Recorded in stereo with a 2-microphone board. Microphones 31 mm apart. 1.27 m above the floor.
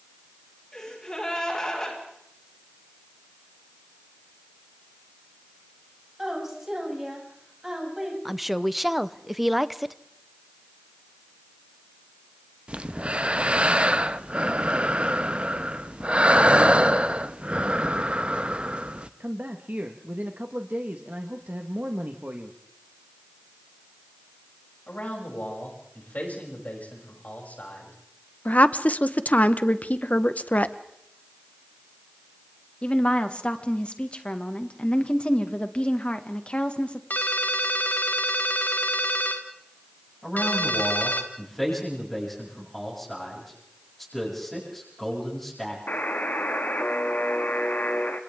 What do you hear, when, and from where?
0.7 s a gasp: 25° left (ahead or behind), 5 m
6.2 s a woman speaking: 10° right (ahead or behind), 7.5 m
8.2 s a woman speaking: 5° right (ahead or behind), 0.7 m
12.7 s breathing: 35° right (ahead or behind), 0.8 m
19.2 s a man speaking: 65° right (ahead or behind), 1.4 m
24.9 s a man speaking: 60° left (ahead or behind), 7 m
28.4 s a woman speaking: 55° left (ahead or behind), 1.0 m
32.8 s a woman speaking: 40° left (ahead or behind), 1.7 m
37.1 s a ringtone: 75° left (ahead or behind), 1.8 m
40.2 s a man speaking: centre (ahead or behind), 7 m
45.9 s a buzzer: 70° left (ahead or behind), 1.8 m